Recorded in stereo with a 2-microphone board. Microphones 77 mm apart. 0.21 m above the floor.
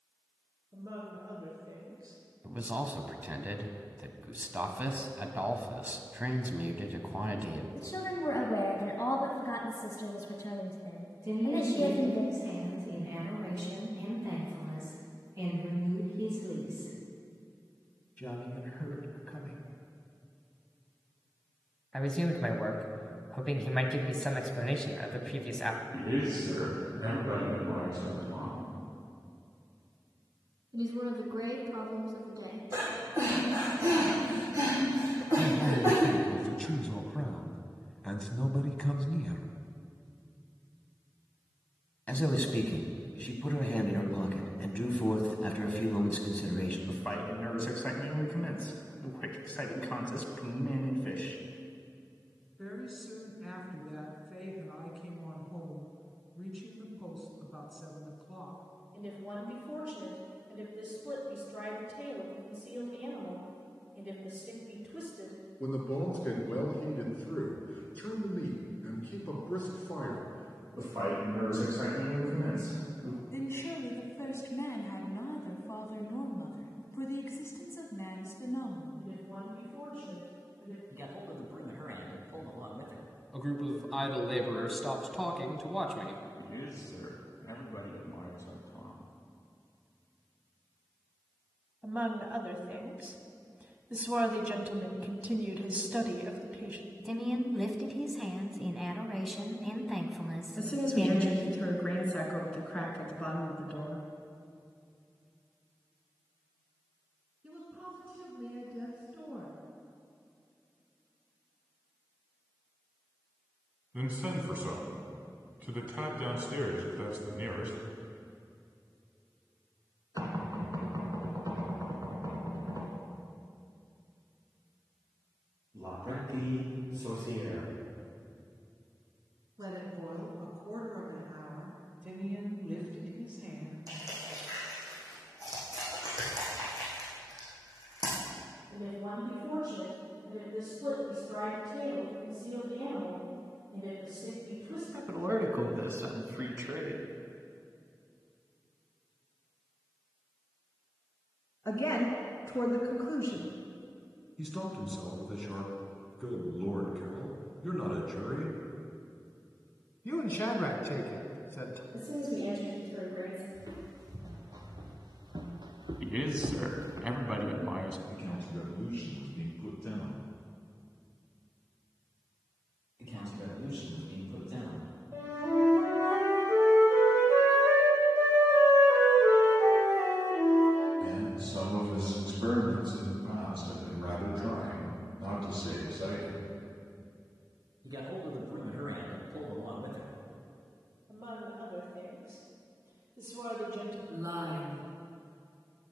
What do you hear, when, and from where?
0.7 s a woman speaking: 50° right (ahead or behind), 3 m; by 2.2 s 55° right (ahead or behind), 3.5 m
2.4 s a man speaking: 25° right (ahead or behind), 1.0 m
7.8 s a woman speaking: 40° left (ahead or behind), 1.3 m
11.2 s a woman speaking: 40° right (ahead or behind), 4.5 m
18.2 s a man speaking: 20° left (ahead or behind), 1.6 m
21.9 s a man speaking: 10° left (ahead or behind), 1.1 m
25.9 s a man speaking: 50° right (ahead or behind), 3 m
30.7 s a woman speaking: 60° right (ahead or behind), 2.0 m
32.7 s breathing: 40° right (ahead or behind), 5 m
35.4 s a man speaking: 10° left (ahead or behind), 1.0 m
42.1 s a man speaking: 20° left (ahead or behind), 1.2 m
46.9 s a man speaking: 20° left (ahead or behind), 1.2 m
52.6 s a woman speaking: 5° right (ahead or behind), 2 m
58.9 s a woman speaking: 20° right (ahead or behind), 4 m
65.6 s a man speaking: 20° left (ahead or behind), 2.5 m
70.8 s a man speaking: 40° right (ahead or behind), 5 m
73.3 s a woman speaking: 35° left (ahead or behind), 1.7 m
79.0 s a woman speaking: 30° right (ahead or behind), 5 m
80.9 s a man speaking: 35° right (ahead or behind), 1.8 m
83.3 s a man speaking: centre (ahead or behind), 1.2 m
86.4 s a man speaking: 40° left (ahead or behind), 1.4 m
91.8 s a woman speaking: 20° right (ahead or behind), 1.0 m
97.0 s a woman speaking: 5° right (ahead or behind), 1.1 m
100.6 s a woman speaking: 15° left (ahead or behind), 2 m
107.4 s a woman speaking: 15° right (ahead or behind), 1.9 m
113.9 s a man speaking: 20° right (ahead or behind), 1.9 m
120.2 s knocking: 55° right (ahead or behind), 1.8 m
125.7 s a man speaking: 40° right (ahead or behind), 4.5 m
129.6 s a woman speaking: 60° right (ahead or behind), 2.5 m
132.0 s a woman speaking: 20° right (ahead or behind), 4 m
133.9 s crushing: 55° right (ahead or behind), 4 m
138.7 s a woman speaking: 55° right (ahead or behind), 3.5 m
144.9 s a man speaking: 30° right (ahead or behind), 1.5 m
151.7 s a woman speaking: 30° left (ahead or behind), 2.5 m
154.4 s a man speaking: centre (ahead or behind), 2.5 m
160.1 s a man speaking: 30° left (ahead or behind), 1.5 m
161.9 s a woman speaking: 65° right (ahead or behind), 4 m
163.5 s footsteps: 50° right (ahead or behind), 3 m; by 167.0 s 40° right (ahead or behind), 0.9 m
166.0 s a man speaking: 15° right (ahead or behind), 1.2 m
168.1 s a man speaking: 20° left (ahead or behind), 2 m
173.0 s a man speaking: 35° right (ahead or behind), 5 m
175.1 s a flute: 30° right (ahead or behind), 3.5 m
181.0 s a man speaking: 80° right, 5.5 m
187.8 s a man speaking: 55° right (ahead or behind), 3 m
191.1 s a woman speaking: 30° right (ahead or behind), 4.5 m
194.1 s a woman speaking: 45° right (ahead or behind), 2.5 m